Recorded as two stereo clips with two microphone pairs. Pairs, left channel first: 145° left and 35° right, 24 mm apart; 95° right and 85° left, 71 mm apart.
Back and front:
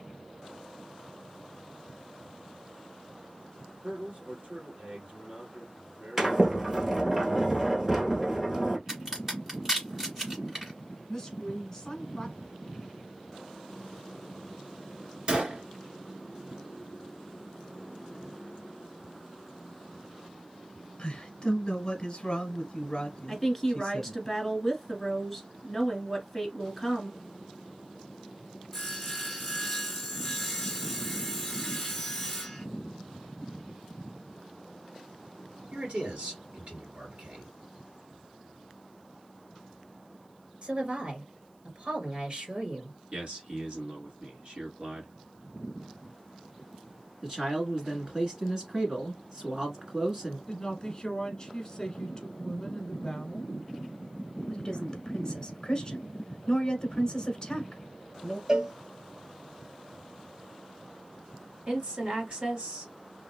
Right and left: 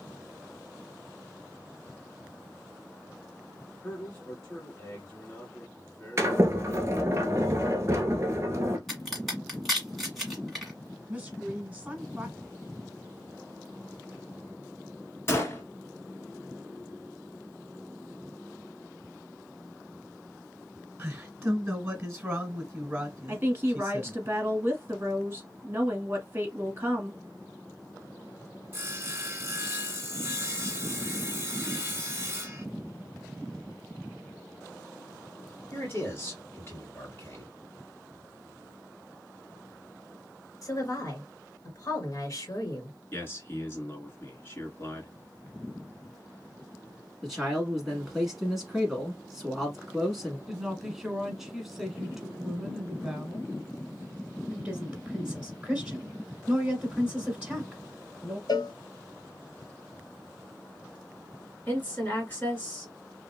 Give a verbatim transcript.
Turtles or turtle eggs were not very... Miss Green Sunbuck. I don't know what is wrong with you, Rodney. I think he rides said. to battle with the rose, knowing what fate will come. Here it is, continued Barbicane. So have I. Appalling, I assure you. Yes, he is in love with me, she replied. The child was then placed in his cradle, swathed close, and... Did not the Huron chief say he took women in the battle? It isn't the Princess of Christian, nor yet the Princess of Tech. Nope. Instant access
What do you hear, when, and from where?
3.8 s a man speaking: 35° right, 2 m
6.2 s a sliding door: 40° left, 0.9 m
8.9 s a crack: 5° right, 1.8 m
11.1 s a woman speaking: 105° left, 1.5 m
12.4 s whispering: 40° left, 2 m
15.3 s a gunshot: 50° right, 1.3 m
21.0 s a man speaking: 130° left, 1.4 m
23.3 s a woman speaking: 60° left, 1.4 m
28.7 s sawing: 70° left, 1.3 m
35.7 s a man speaking: 35° right, 2.5 m
40.6 s a woman speaking: 60° right, 2 m
43.1 s a man speaking: 40° right, 1.7 m
47.2 s a man speaking: 5° left, 1.2 m
50.5 s a woman speaking: 165° left, 1.1 m
54.5 s a woman speaking: 130° left, 1.2 m
58.5 s a cowbell: 100° right, 0.9 m
61.7 s a woman speaking: 30° right, 2.5 m